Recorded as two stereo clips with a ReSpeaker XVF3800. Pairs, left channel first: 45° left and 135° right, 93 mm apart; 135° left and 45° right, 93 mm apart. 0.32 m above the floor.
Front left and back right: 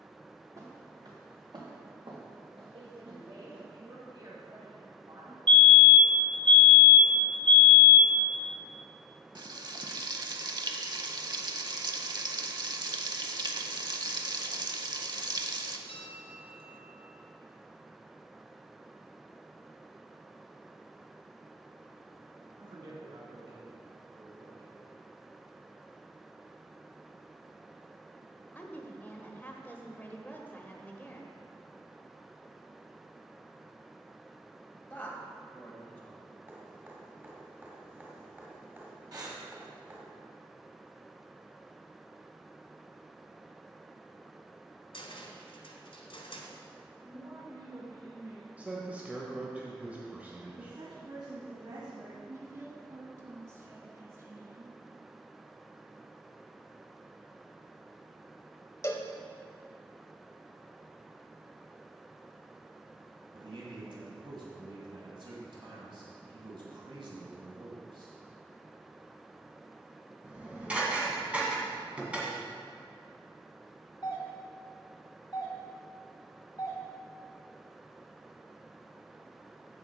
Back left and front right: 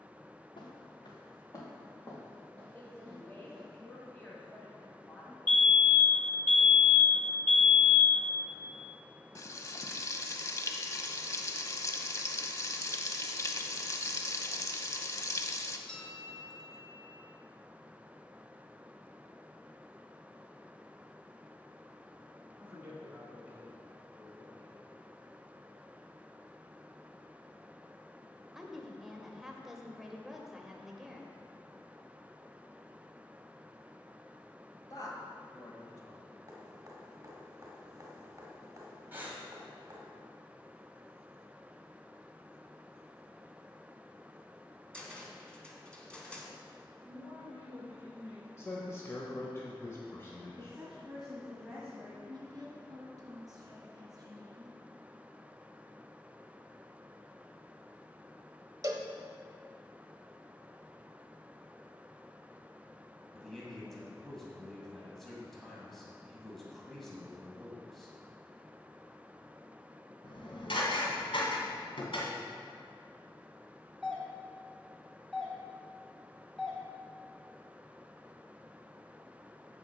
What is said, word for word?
I'm making Anne that half dozen braided rugs I have in the garret. Stop! Set the scarecrow to his personage. For such a person to dress right, I feel four times strike against her name. The Indians at the post believe that at certain times he goes crazy over wolves.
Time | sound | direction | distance
0.6 | footsteps | 170° left | 3.5 m
3.1 | a woman speaking | 155° right | 1.6 m
5.5 | a fire alarm | 100° left | 1.8 m
9.3 | frying | 170° right | 0.7 m
15.9 | a bell | 50° left | 1.4 m
22.6 | a man speaking | 110° right | 2.5 m
28.6 | a woman speaking | 35° left | 1.0 m
34.9 | a man speaking | 110° left | 1.8 m
36.5 | dripping | 80° right | 1.9 m
39.1 | breathing | 110° right | 1.8 m
44.9 | a cupboard door | 55° left | 1.3 m
47.0 | a woman speaking | straight behind | 2.5 m
48.6 | a man speaking | 165° left | 1.1 m
50.6 | a woman speaking | 130° right | 1.8 m
52.2 | a woman speaking | 85° right | 2 m
58.8 | a cowbell | 5° right | 0.8 m
63.3 | a man speaking | 135° right | 1.9 m
70.2 | dishes clattering | 150° left | 1.8 m
74.0 | a doorbell | 60° left | 2.5 m